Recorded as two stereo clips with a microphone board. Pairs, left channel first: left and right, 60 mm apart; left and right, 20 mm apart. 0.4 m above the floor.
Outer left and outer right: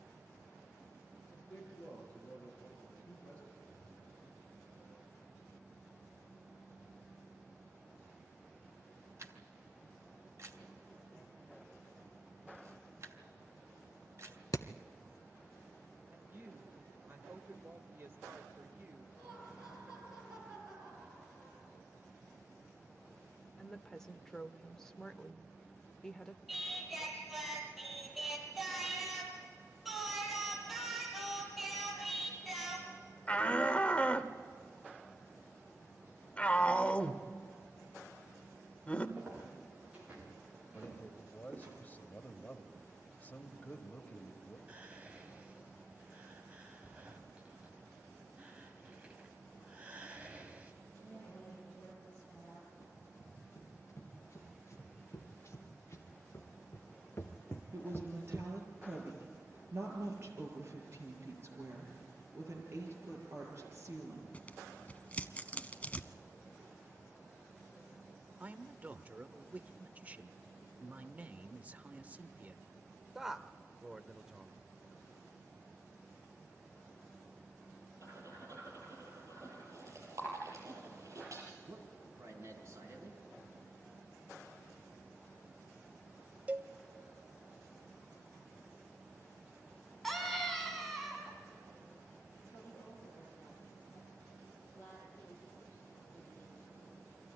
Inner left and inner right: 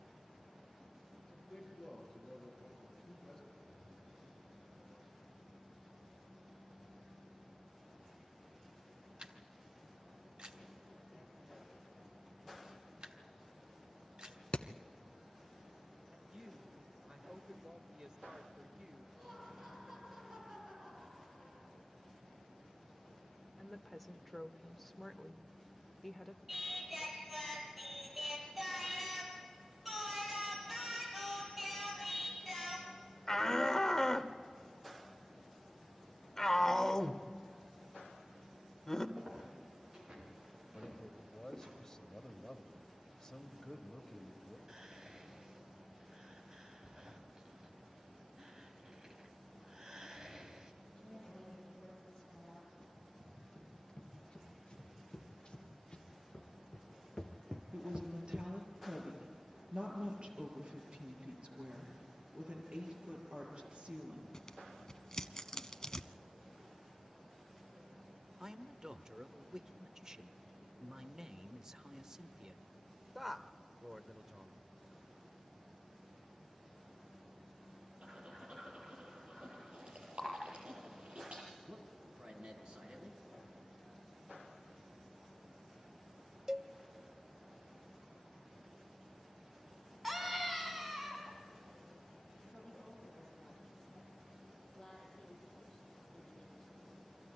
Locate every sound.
1.2 s a man speaking: 25° left (ahead or behind), 8.5 m
3.6 s breathing: 10° right (ahead or behind), 7.5 m
9.2 s a camera shutter: 50° right (ahead or behind), 2.5 m
14.5 s hammering: 80° left, 0.9 m
16.1 s a woman speaking: 40° right (ahead or behind), 1.1 m
19.1 s laughter: 15° right (ahead or behind), 8.5 m
23.6 s a woman speaking: 10° left (ahead or behind), 0.8 m
26.5 s singing: 5° right (ahead or behind), 4 m
33.3 s a shout: 25° left (ahead or behind), 1.0 m
39.2 s footsteps: 20° right (ahead or behind), 9 m; by 41.7 s 30° right (ahead or behind), 7.5 m
40.7 s a man speaking: 30° left (ahead or behind), 1.8 m
44.7 s whispering: 25° right (ahead or behind), 2.5 m
50.9 s a woman speaking: 15° left (ahead or behind), 8.5 m
52.8 s running footsteps: 50° left (ahead or behind), 4.5 m; by 58.5 s centre (ahead or behind), 0.5 m
57.7 s a woman speaking: 45° right (ahead or behind), 6.5 m
64.3 s tearing paper: 25° left (ahead or behind), 0.7 m
68.4 s a man speaking: 25° right (ahead or behind), 0.8 m
73.2 s a man speaking: 5° right (ahead or behind), 0.9 m
78.0 s breathing: 65° right (ahead or behind), 8.5 m
81.7 s a man speaking: 50° right (ahead or behind), 4.5 m
86.5 s a cowbell: 30° right (ahead or behind), 1.2 m
90.0 s a scream: centre (ahead or behind), 3 m
92.5 s a woman speaking: 25° left (ahead or behind), 9 m